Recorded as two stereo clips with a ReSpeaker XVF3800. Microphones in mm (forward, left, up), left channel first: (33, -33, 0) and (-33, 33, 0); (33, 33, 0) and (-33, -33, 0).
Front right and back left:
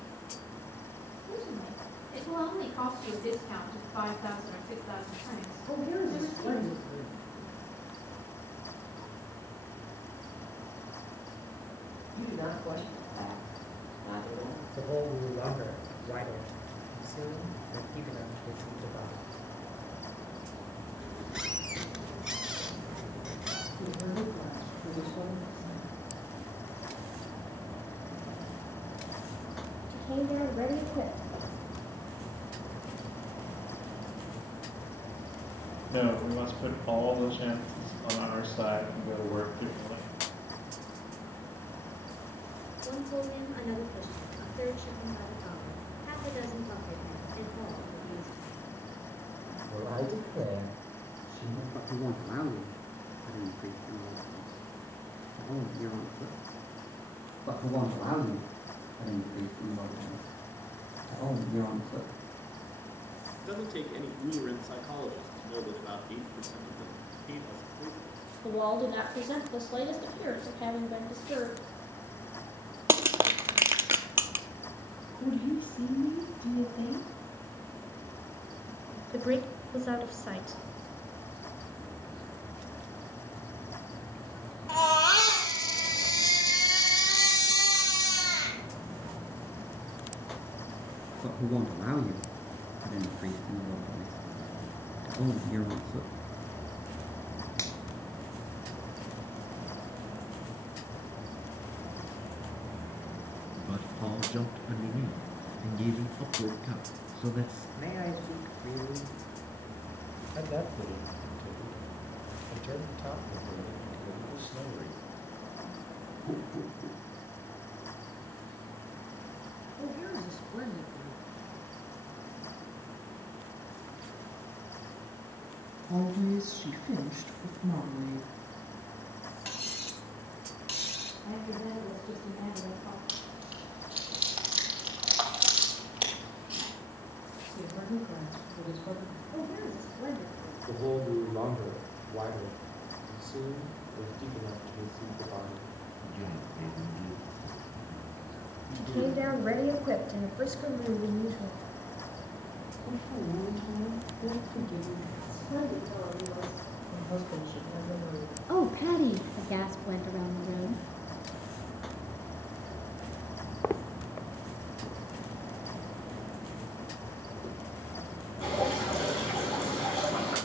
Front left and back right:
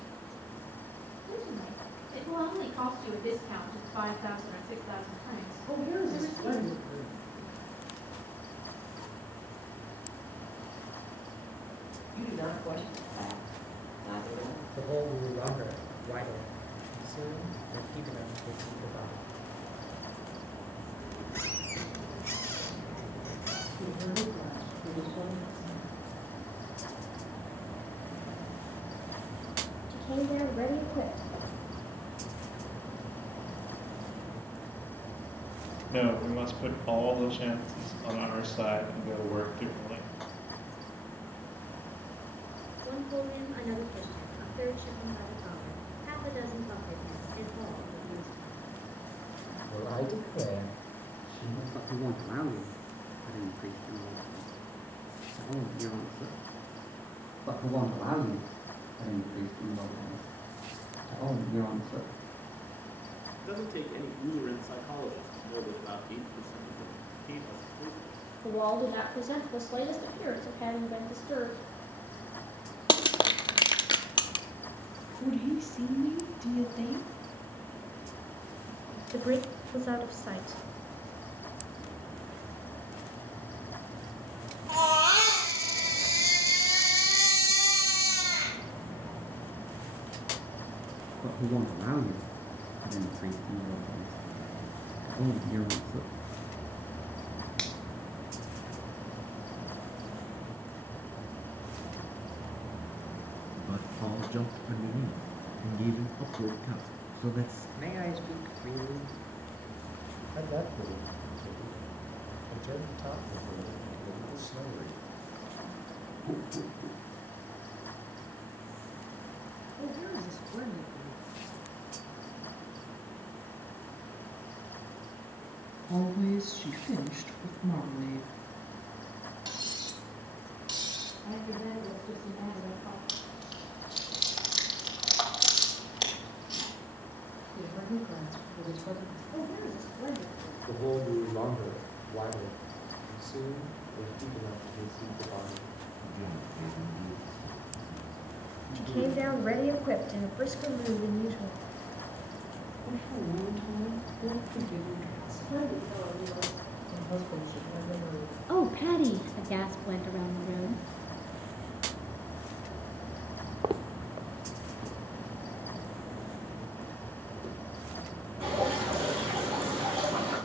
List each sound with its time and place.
1.3 s a woman speaking: 90° right, 7 m
5.7 s a woman speaking: 55° right, 5.5 m
12.1 s a man speaking: 20° right, 3 m
14.8 s a man speaking: 80° right, 1.9 m
21.0 s a squeak: 60° left, 1.2 m
23.8 s a woman speaking: 50° right, 3 m
29.9 s a woman speaking: 20° left, 3.5 m
31.3 s a whoosh: 10° left, 3 m
35.9 s a man speaking: 40° right, 2.5 m
42.9 s a woman speaking: 80° right, 1.6 m
49.7 s a woman speaking: 70° left, 3 m
51.7 s a man speaking: 40° right, 1.3 m
57.5 s a man speaking: 40° right, 4.5 m
63.5 s a man speaking: 30° left, 1.8 m
68.4 s a woman speaking: 15° right, 2.5 m
72.9 s crushing: 75° left, 0.6 m
75.2 s a woman speaking: 45° right, 3 m
79.1 s a woman speaking: 125° right, 1.2 m
84.7 s a baby crying: 90° right, 1.8 m
91.2 s a man speaking: 140° right, 1.5 m
97.6 s a finger snap: 30° right, 1.0 m
103.6 s a man speaking: 165° right, 1.2 m
107.8 s a man speaking: 55° right, 1.7 m
110.3 s a man speaking: 105° right, 1.3 m
116.3 s knocking: 85° right, 6.5 m
119.8 s a woman speaking: 115° right, 1.9 m
125.9 s a woman speaking: 100° left, 2.0 m
129.4 s cutlery clinking: 110° right, 1.5 m
131.2 s a woman speaking: 30° right, 5 m
133.1 s chewing: 60° left, 2.5 m
137.6 s a woman speaking: 45° right, 4 m
139.3 s a woman speaking: 15° left, 2.5 m
140.7 s a man speaking: 50° left, 3.5 m
146.0 s a man speaking: 105° right, 2 m
148.8 s a woman speaking: 125° left, 1.2 m
152.9 s a woman speaking: 65° right, 2.5 m
155.3 s a woman speaking: 50° right, 6.5 m
156.9 s a woman speaking: 5° right, 3.5 m
158.5 s a woman speaking: 15° right, 1.3 m
163.6 s footsteps: 110° right, 0.6 m; by 168.3 s 100° right, 7 m
168.4 s dripping: 70° right, 7.5 m